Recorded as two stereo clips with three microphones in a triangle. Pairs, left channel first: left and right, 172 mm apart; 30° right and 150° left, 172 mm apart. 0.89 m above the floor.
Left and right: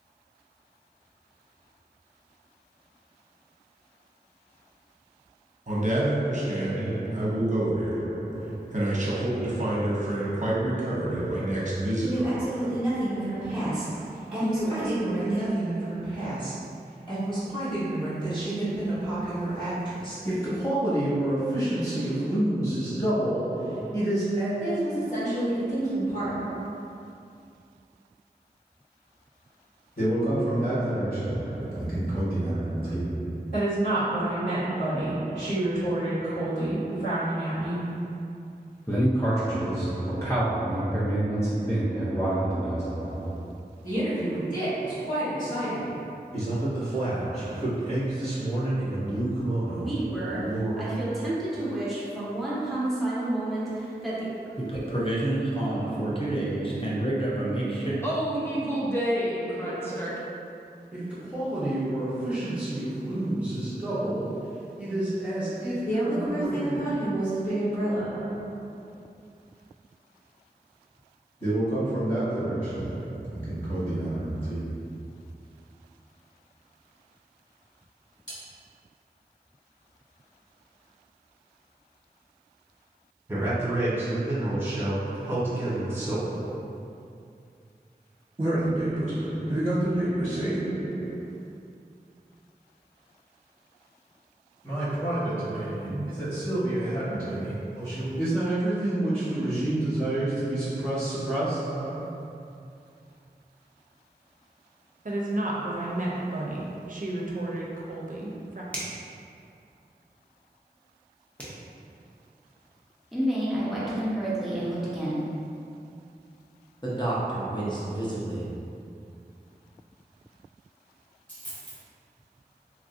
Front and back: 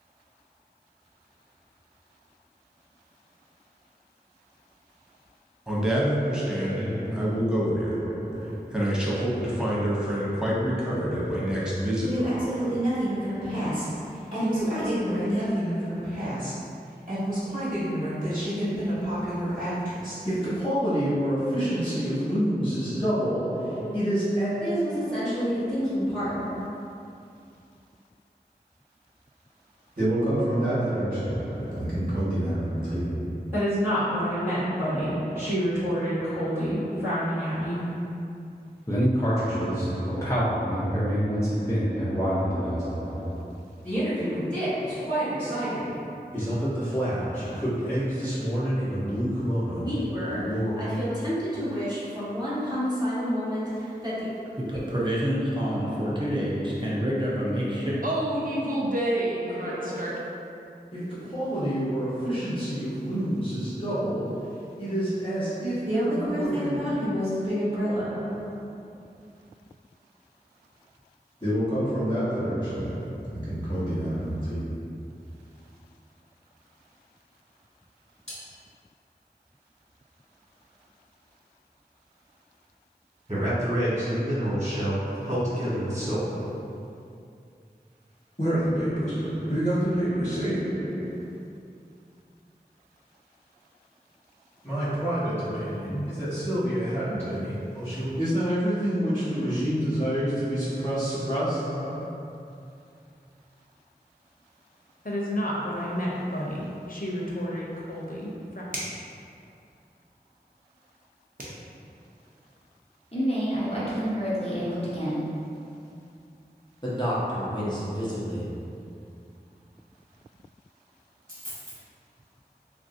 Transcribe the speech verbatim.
On that understanding, I will go there, and I shall hope to find our friend quite recovered at my next visit home. You knew absolutely nothing of her past, and was quite ignorant that nothing of her past, and was quite ignorant that she had been a popular actress. If the quality or efficiency of news is dull, it is at News is essentially the thinking part. They will come from that direction. I can point it out to you. That is not what I meant, Bunny, she retorted coldly, frowning at me. Lending cartridges or powder not very expensive thing and rotten to dust. The interview with Dick was quite exciting. He's up at the flat. She cooked eggs this morning in a blue kimono. We were. I feel tempted to wish for one homicidal moment that the... We put provisions on for two days and rigged up a makeshift... Oh, evil day, cried Stark. If the quality or efficiency of news is dull, it is as if... The only queer thing about him was the big umbrella. They will come from that direction. I can call the animal to you. They wrap their eggs in a mineral shell held together with silk. Where are the papers? Have you got the papers safe? My private opinion is that Sylvia hadn't any. Well, she is not everything which the regime desires to be suppressed, suppressed? That is not what I meant, Bunny, she retorted coldly, frowning. In vain, I wiped them hurriedly and looked again. The doctor winced visibly.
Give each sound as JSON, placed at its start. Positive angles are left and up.
{"t": 5.7, "sound": "a man speaking", "azimuth_deg": -125, "distance_m": 0.7}
{"t": 12.0, "sound": "a woman speaking", "azimuth_deg": -165, "distance_m": 1.0}
{"t": 14.4, "sound": "a woman speaking", "azimuth_deg": 145, "distance_m": 1.4}
{"t": 20.2, "sound": "a man speaking", "azimuth_deg": 25, "distance_m": 1.3}
{"t": 24.6, "sound": "a woman speaking", "azimuth_deg": 55, "distance_m": 1.4}
{"t": 30.0, "sound": "a man speaking", "azimuth_deg": 115, "distance_m": 1.7}
{"t": 33.5, "sound": "a woman speaking", "azimuth_deg": 70, "distance_m": 1.9}
{"t": 38.9, "sound": "a man speaking", "azimuth_deg": 25, "distance_m": 0.5}
{"t": 43.8, "sound": "a woman speaking", "azimuth_deg": 50, "distance_m": 1.7}
{"t": 46.3, "sound": "a man speaking", "azimuth_deg": 45, "distance_m": 1.8}
{"t": 49.7, "sound": "a woman speaking", "azimuth_deg": 180, "distance_m": 0.7}
{"t": 54.6, "sound": "a man speaking", "azimuth_deg": 115, "distance_m": 0.5}
{"t": 58.0, "sound": "a woman speaking", "azimuth_deg": 165, "distance_m": 0.6}
{"t": 60.9, "sound": "a man speaking", "azimuth_deg": -15, "distance_m": 0.8}
{"t": 65.8, "sound": "a woman speaking", "azimuth_deg": 105, "distance_m": 1.3}
{"t": 71.4, "sound": "a man speaking", "azimuth_deg": 50, "distance_m": 1.8}
{"t": 78.3, "sound": "cutlery clinking", "azimuth_deg": 55, "distance_m": 1.9}
{"t": 83.3, "sound": "a man speaking", "azimuth_deg": -165, "distance_m": 1.2}
{"t": 88.4, "sound": "a man speaking", "azimuth_deg": -40, "distance_m": 1.1}
{"t": 94.6, "sound": "a man speaking", "azimuth_deg": 45, "distance_m": 1.2}
{"t": 98.2, "sound": "a man speaking", "azimuth_deg": 15, "distance_m": 1.1}
{"t": 105.0, "sound": "a woman speaking", "azimuth_deg": -55, "distance_m": 0.6}
{"t": 108.7, "sound": "a finger snap", "azimuth_deg": 170, "distance_m": 0.5}
{"t": 113.1, "sound": "a woman speaking", "azimuth_deg": -5, "distance_m": 0.7}
{"t": 116.8, "sound": "a man speaking", "azimuth_deg": 30, "distance_m": 0.7}
{"t": 121.3, "sound": "a dropped coin", "azimuth_deg": 170, "distance_m": 1.3}